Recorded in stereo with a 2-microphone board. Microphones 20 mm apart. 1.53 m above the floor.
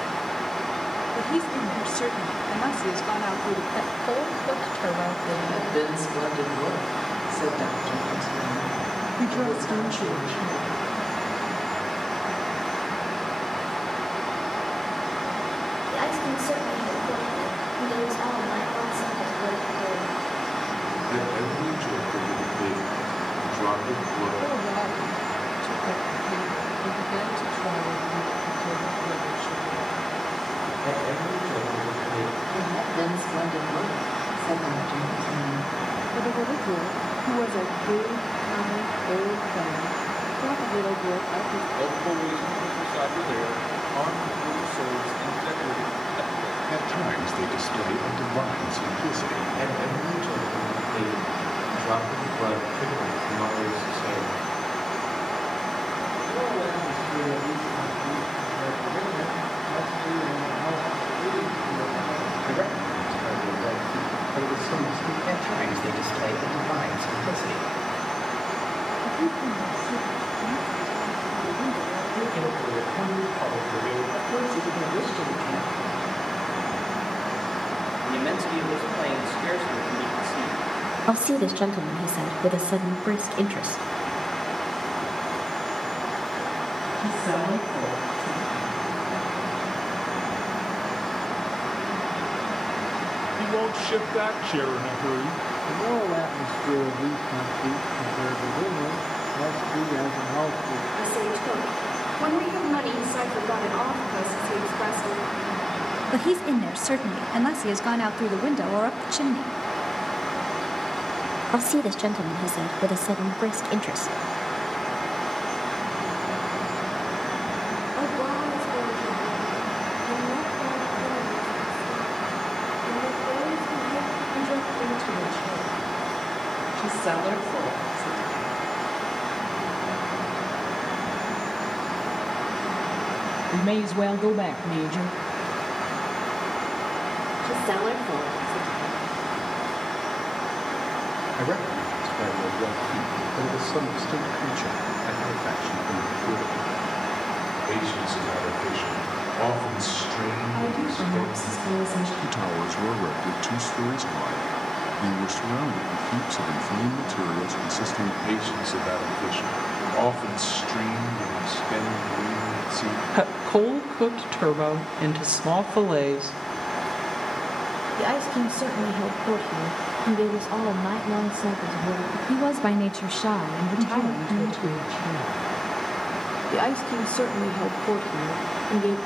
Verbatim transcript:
But he's in here certainly, unless he has gone out with that cold hooked turbo. It had been splendid work, said Doctor Huntsman. We trust, don't you? The ice can certainly have broken it, and it was all my own subject work here. That every joke that you did, drop it, what? Oh, yeah. He began to try to At every joke that you did, it had been splendid work, said Doctor Huntsman. But the little girl, who was a big, high, old fellow, brought the little girl up his multiple ways to push aside with air, armed with swords and decorated with At times they display a divine simplicity. At every joke that you did, a drop of blood trickled from Mother's hair. The whole atmosphere of these countries compared to women must be in how absolutely correct. But it was so mystic. At times they display a divine simplicity. You can employ a hundred colors of real words if you can wish to the camp. The immensity of this plain scarcely can be conceived. I'll see this gentleman, he said, with a sudden brisk interest. He's so cool. He won't shift that chair in a hurry. The moral atmosphere of these countries compared to women must be as a helpful. A sage cook. When we have money, he said forgot it off because he expressed it. But he's in there, certainly, unless he has gone out through the window or up the chimney. I'll see this gentleman, he said, with a sudden brisk interest. Cellarful. We may as well go back, Major. Just cellarful. I recognized by your rough feet that it was some extinct creature I had affection for the good. Patience and adaptation, often strange. The towers were erected two stories high. They were surrounded with heaps of inflamed materials consisting of patience of adaptation, often streamed and extended green at sea. Cut cold-cooked turbot into small fillets. The Ice King certainly held court here, and gave us all night-long samples of work. He was by nature shy and retiring to a chair. The Ice King certainly held court here, and gave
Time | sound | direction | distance
1.1 | a woman speaking | 50° left (ahead or behind) | 1.2 m
3.7 | a woman speaking | 60° left (ahead or behind) | 1.2 m
5.3 | a woman speaking | 10° right (ahead or behind) | 4 m
9.2 | a woman speaking | 70° right (ahead or behind) | 2 m
15.9 | a woman speaking | 10° right (ahead or behind) | 6.5 m
21.1 | a man speaking | 25° right (ahead or behind) | 4.5 m
24.4 | a woman speaking | 40° left (ahead or behind) | 1.8 m
30.8 | a man speaking | 30° right (ahead or behind) | 4 m
32.5 | a woman speaking | 60° right (ahead or behind) | 5 m
36.1 | a woman speaking | 70° left (ahead or behind) | 0.8 m
41.8 | a man speaking | 85° right | 2.0 m
46.7 | a man speaking | 25° left (ahead or behind) | 1.6 m
49.6 | a man speaking | 80° right | 5.5 m
56.2 | a man speaking | 30° right (ahead or behind) | 3.5 m
62.5 | a man speaking | 45° right (ahead or behind) | 5.5 m
65.2 | a man speaking | 65° right (ahead or behind) | 5.5 m
69.0 | a woman speaking | 70° right (ahead or behind) | 2 m
72.1 | a man speaking | 15° left (ahead or behind) | 6.5 m
74.1 | a woman speaking | 5° left (ahead or behind) | 3.5 m
78.1 | a man speaking | 15° right (ahead or behind) | 4 m
81.1 | a woman speaking | 75° right (ahead or behind) | 1.3 m
86.8 | a woman speaking | 45° right (ahead or behind) | 9 m
93.4 | a man speaking | 25° right (ahead or behind) | 0.6 m
95.7 | a man speaking | 60° left (ahead or behind) | 0.9 m
101.0 | a woman speaking | 80° right | 4 m
106.1 | a woman speaking | 20° right (ahead or behind) | 0.6 m
111.5 | a woman speaking | 25° right (ahead or behind) | 0.5 m
118.0 | a woman speaking | 5° right (ahead or behind) | 3.5 m
124.3 | a woman speaking | 5° left (ahead or behind) | 6.5 m
126.6 | a woman speaking | 20° right (ahead or behind) | 9 m
133.5 | a woman speaking | 10° left (ahead or behind) | 0.8 m
137.3 | a woman speaking | 75° right (ahead or behind) | 1.6 m
141.4 | a man speaking | 30° right (ahead or behind) | 2.5 m
147.7 | a man speaking | centre (ahead or behind) | 7.5 m
150.5 | a woman speaking | 15° left (ahead or behind) | 6.5 m
152.2 | a man speaking | 10° right (ahead or behind) | 0.6 m
158.2 | a man speaking | 25° left (ahead or behind) | 1.5 m
163.1 | a woman speaking | 60° right (ahead or behind) | 0.7 m
168.0 | a woman speaking | 65° right (ahead or behind) | 1.3 m
172.3 | a woman speaking | 25° left (ahead or behind) | 0.7 m
173.8 | a woman speaking | 35° right (ahead or behind) | 1.3 m
176.5 | a woman speaking | 70° left (ahead or behind) | 0.8 m